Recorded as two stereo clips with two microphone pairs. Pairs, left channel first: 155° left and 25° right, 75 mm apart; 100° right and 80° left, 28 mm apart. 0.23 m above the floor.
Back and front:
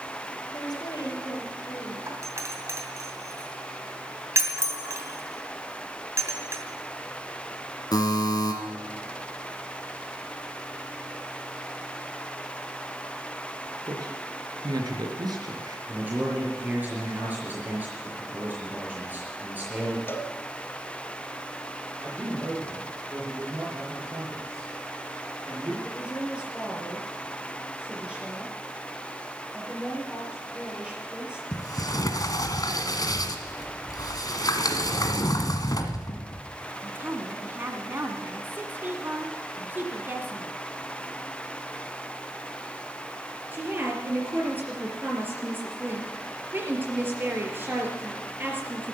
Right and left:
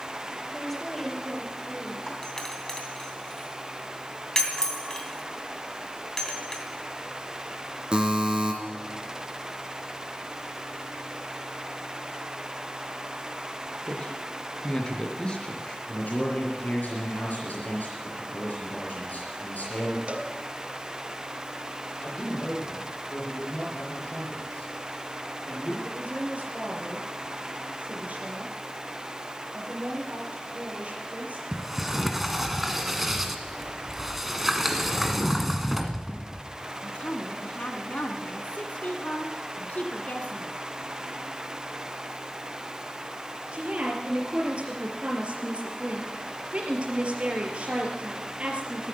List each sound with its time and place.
0.5 s a woman speaking: 170° left, 6 m
2.1 s a doorbell: 45° right, 2.5 m
7.9 s a buzzer: 130° left, 3.5 m
13.8 s a man speaking: 45° right, 4 m
15.9 s a man speaking: 95° right, 5.5 m
20.1 s a cowbell: 100° left, 1.0 m
22.0 s a man speaking: 75° right, 5.5 m
25.8 s a woman speaking: 50° left, 6.5 m
31.5 s a sliding door: 160° left, 1.6 m
36.8 s a woman speaking: 85° right, 2.5 m
43.5 s a woman speaking: 35° left, 4 m